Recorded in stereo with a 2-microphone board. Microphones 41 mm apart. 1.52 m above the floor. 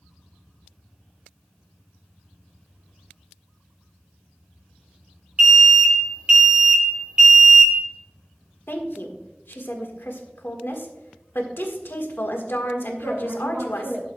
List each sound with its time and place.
5.4 s an alarm: 15° right (ahead or behind), 1.4 m
8.7 s a woman speaking: 75° left (ahead or behind), 1.5 m
13.0 s a woman speaking: 35° right (ahead or behind), 4 m